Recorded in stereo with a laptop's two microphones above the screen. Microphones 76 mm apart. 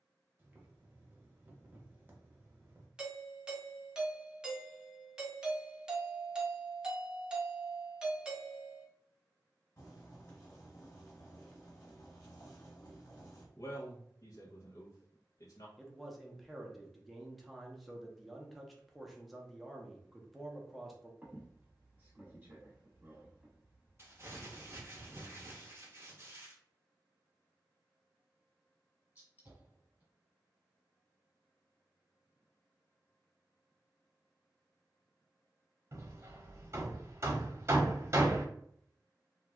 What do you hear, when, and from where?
0.4 s boiling: 25° right (ahead or behind), 0.8 m
3.0 s a doorbell: 10° right (ahead or behind), 0.9 m
9.8 s boiling: 45° left (ahead or behind), 1.5 m
13.6 s a man speaking: 50° left (ahead or behind), 0.7 m
15.8 s a man speaking: centre (ahead or behind), 0.8 m
21.2 s a squeak: 25° right (ahead or behind), 1.0 m
24.0 s crumpling: 35° right (ahead or behind), 0.7 m
29.1 s a gunshot: 20° right (ahead or behind), 1.2 m
35.9 s hammering: 35° right (ahead or behind), 1.1 m